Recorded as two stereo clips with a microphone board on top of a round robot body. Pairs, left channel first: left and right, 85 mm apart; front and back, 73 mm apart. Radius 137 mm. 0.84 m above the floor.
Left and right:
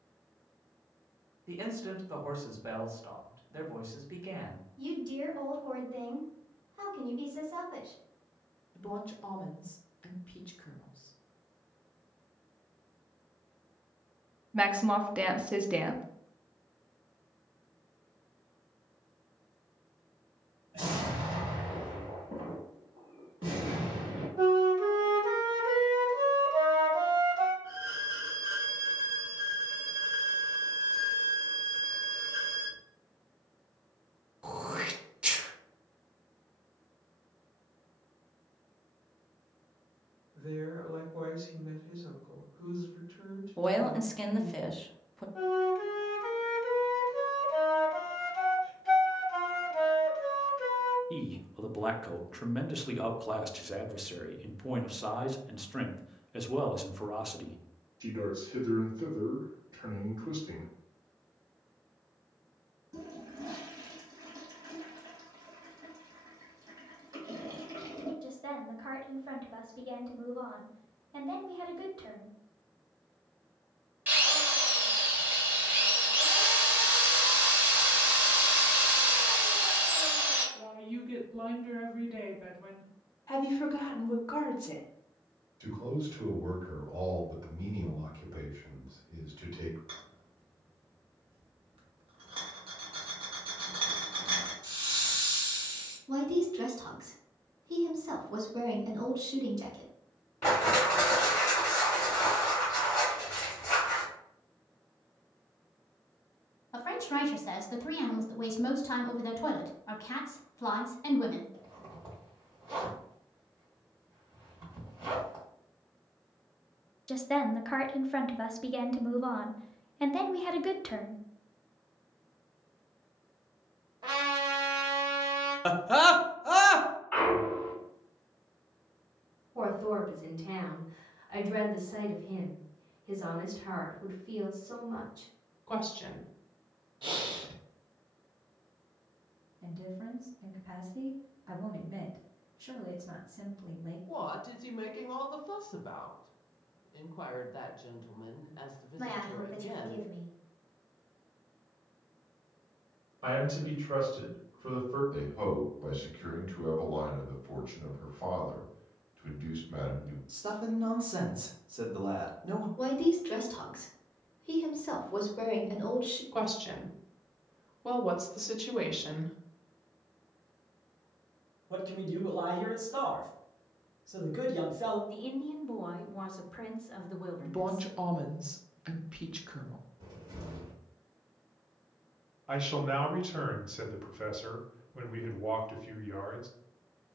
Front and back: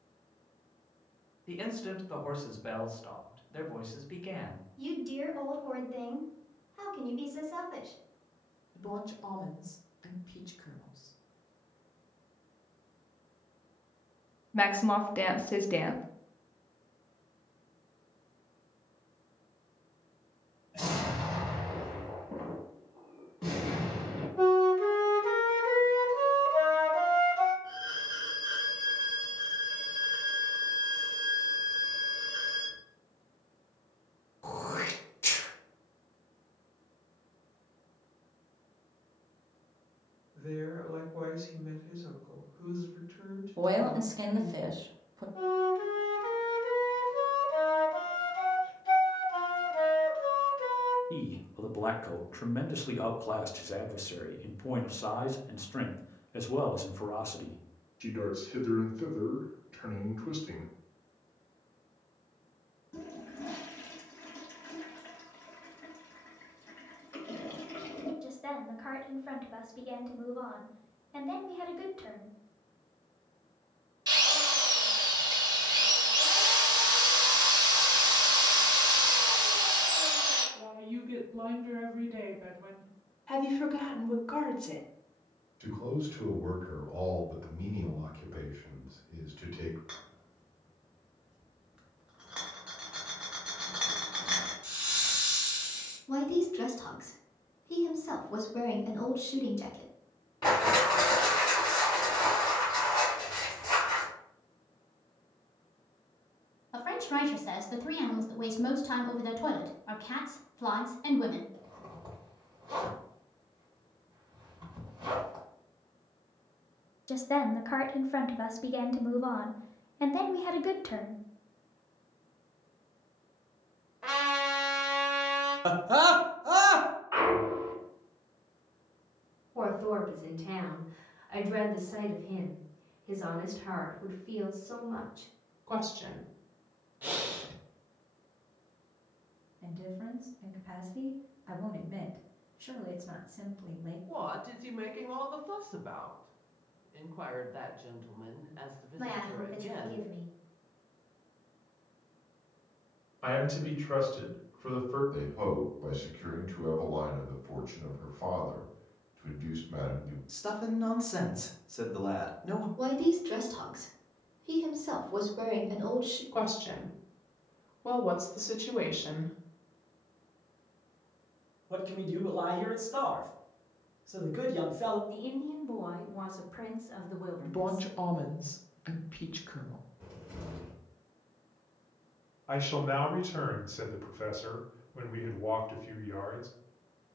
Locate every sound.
1.5 s a man speaking: 65° right, 1.1 m
4.8 s a woman speaking: 90° right, 1.4 m
8.8 s a woman speaking: 20° left, 0.6 m
14.5 s a woman speaking: 30° right, 0.6 m
20.7 s an explosion: 85° right, 0.8 m
24.4 s a flute: 70° right, 1.4 m
27.6 s a violin: 150° right, 0.6 m
34.4 s throat clearing: 20° right, 0.8 m
40.4 s a woman speaking: 125° right, 1.3 m
43.6 s a woman speaking: 175° left, 0.6 m
45.4 s a flute: straight ahead, 0.7 m
51.1 s a man speaking: 5° right, 0.7 m
58.0 s a man speaking: 115° right, 1.1 m
62.9 s a toilet flushing: 55° right, 1.2 m
68.2 s a woman speaking: 105° right, 1.4 m
74.1 s a drill: 155° right, 1.0 m
80.5 s a woman speaking: 165° right, 0.9 m
83.3 s a woman speaking: 70° left, 0.8 m
85.6 s a man speaking: 115° right, 1.4 m
89.9 s a rattle: 105° right, 0.5 m
94.6 s a hiss: 110° right, 1.5 m
96.1 s a woman speaking: 55° right, 1.2 m
100.4 s crushing: 45° left, 0.6 m
106.7 s a woman speaking: 40° left, 0.9 m
111.5 s a zipper: 150° right, 1.0 m
117.1 s a woman speaking: 5° left, 0.5 m
124.0 s a trumpet: 100° right, 1.4 m
125.7 s a scream: 175° left, 0.6 m
127.1 s a clunk: 155° left, 1.1 m
129.6 s a woman speaking: 115° right, 1.6 m
135.7 s a woman speaking: 160° left, 1.1 m
137.0 s breathing: 115° right, 0.7 m
139.6 s a woman speaking: 125° right, 1.7 m
144.1 s a woman speaking: 115° left, 0.5 m
149.0 s a woman speaking: 135° left, 1.1 m
153.2 s a man speaking: 80° right, 1.4 m
155.1 s a man speaking: 155° right, 1.3 m
160.3 s a man speaking: 80° right, 1.1 m
162.8 s a woman speaking: 160° left, 0.9 m
166.3 s a woman speaking: 5° right, 1.0 m
171.7 s a man speaking: 125° right, 1.6 m
175.1 s a woman speaking: 20° left, 0.8 m
177.4 s a woman speaking: 25° right, 0.7 m
180.0 s a cupboard door: 110° right, 1.4 m
182.5 s a man speaking: 15° right, 1.0 m